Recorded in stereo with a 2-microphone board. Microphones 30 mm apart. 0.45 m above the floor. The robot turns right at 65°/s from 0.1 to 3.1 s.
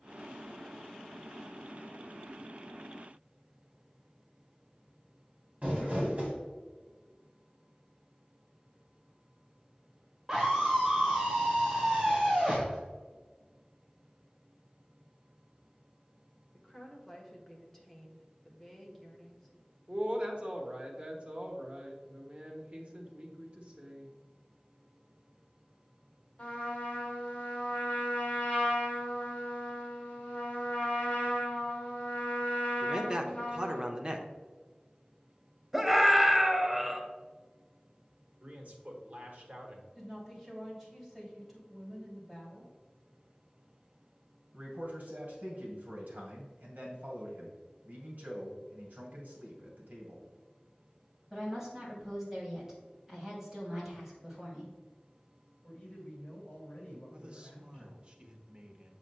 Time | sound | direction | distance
5.6 | crumpling | 40° right (ahead or behind) | 2.5 m
10.3 | a scream | 10° right (ahead or behind) | 1.5 m
16.5 | a woman speaking | 10° left (ahead or behind) | 1.5 m
19.9 | a woman speaking | 35° right (ahead or behind) | 1.1 m
26.4 | a trumpet | 40° left (ahead or behind) | 2.5 m
32.8 | a man speaking | 20° right (ahead or behind) | 0.7 m
35.7 | a scream | 5° right (ahead or behind) | 1.2 m
38.4 | a man speaking | 45° right (ahead or behind) | 1.5 m
40.0 | a woman speaking | centre (ahead or behind) | 3 m
44.5 | a man speaking | 60° right (ahead or behind) | 2.5 m
51.3 | a woman speaking | 10° right (ahead or behind) | 3 m
55.6 | a man speaking | 45° left (ahead or behind) | 2.5 m
57.1 | a man speaking | 30° right (ahead or behind) | 0.9 m